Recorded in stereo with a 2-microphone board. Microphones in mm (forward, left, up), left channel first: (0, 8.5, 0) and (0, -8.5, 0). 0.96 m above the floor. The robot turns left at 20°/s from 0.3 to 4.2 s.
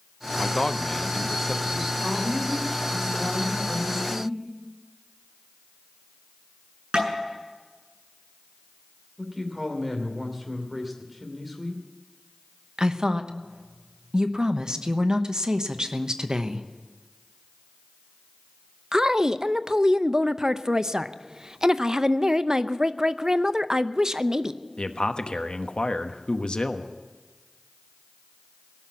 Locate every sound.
0.4 s a man speaking: 50° left, 0.8 m; by 1.9 s 20° left, 0.8 m
2.0 s a woman speaking: 130° right, 4 m; by 4.4 s 175° right, 4 m
6.9 s tapping: 75° right (ahead or behind), 8.5 m
9.2 s a man speaking: 5° right (ahead or behind), 2.5 m
12.8 s a woman speaking: 40° right (ahead or behind), 0.9 m
18.9 s a woman speaking: 35° right (ahead or behind), 0.6 m
24.8 s a man speaking: 65° left (ahead or behind), 1.0 m